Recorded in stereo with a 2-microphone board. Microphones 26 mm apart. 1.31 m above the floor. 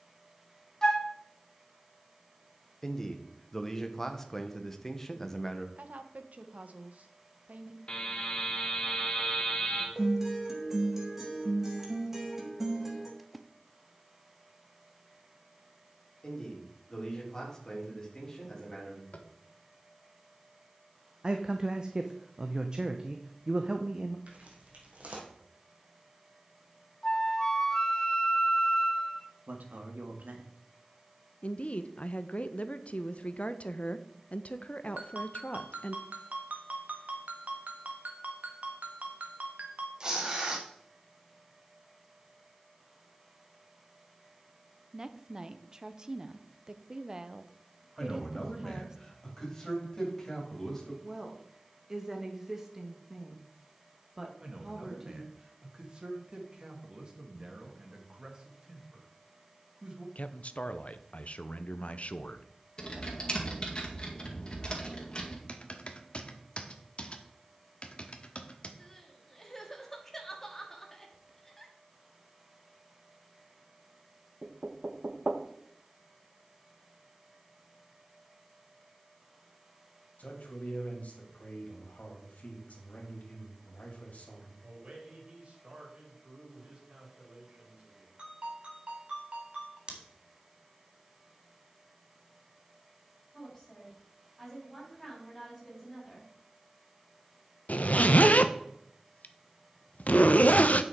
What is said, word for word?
Indeed, the leisure class claims the distinction as a matter of. And now picture puzzles. Painting. Indeed, the leisure class claims the distinction as a matter of. I have come to ask if, of your charity, you will help me in. What are your plans? Indeed, I had great liberty with regard to her, and took her out for a trot, and. Next night, Troutina, thickly veiled. I know another man, a conservative capitalist of. Wealth is an existing thing, but I know poverty. Another man, a conservative capitalist of narrow and aggressive temper. Who's what? Captain Starlight, I surrender my sword. Such were the events that preyed on the heart of Felix and rendered him rife with sorrow. Away he started through his calculations again. How absurd. As if one crown were not as good as another.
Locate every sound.
0.8 s a flute: 25° left (ahead or behind), 1.0 m
2.8 s a man speaking: 15° left (ahead or behind), 1.1 m
5.8 s a woman speaking: 70° right (ahead or behind), 1.1 m
7.9 s a buzzer: 35° left (ahead or behind), 2 m
9.9 s a guitar: 15° right (ahead or behind), 2 m
13.2 s a splash: centre (ahead or behind), 0.6 m
16.2 s a man speaking: 20° left (ahead or behind), 3.5 m
19.1 s tapping: 60° left (ahead or behind), 1.1 m
21.2 s a man speaking: 30° right (ahead or behind), 0.7 m
24.3 s footsteps: 60° right (ahead or behind), 2.5 m; by 25.3 s 65° right (ahead or behind), 3 m
27.0 s a flute: 20° left (ahead or behind), 0.8 m
29.5 s a man speaking: 85° right, 1.7 m
31.4 s a woman speaking: 55° left (ahead or behind), 0.6 m
35.0 s a ringtone: 75° right (ahead or behind), 1.6 m
40.0 s tearing paper: 30° right (ahead or behind), 2.5 m
44.9 s a woman speaking: 25° right (ahead or behind), 0.7 m
48.0 s a man speaking: 15° left (ahead or behind), 2.5 m
51.0 s a woman speaking: 15° right (ahead or behind), 1.4 m
54.4 s a man speaking: 35° right (ahead or behind), 1.9 m
60.1 s a man speaking: 60° left (ahead or behind), 0.7 m
62.8 s typing on a keyboard: 35° left (ahead or behind), 2 m
65.5 s typing on a keyboard: 45° left (ahead or behind), 1.1 m
68.8 s crying: 15° left (ahead or behind), 1.4 m
74.4 s knocking: 65° right (ahead or behind), 0.8 m
80.2 s a man speaking: 75° left (ahead or behind), 2.5 m
84.6 s a man speaking: 50° right (ahead or behind), 4 m
88.2 s a ringtone: 50° right (ahead or behind), 4.5 m
89.9 s scissors: 40° right (ahead or behind), 1.8 m
93.3 s a woman speaking: 5° left (ahead or behind), 6 m
97.7 s a zipper: 70° left (ahead or behind), 0.6 m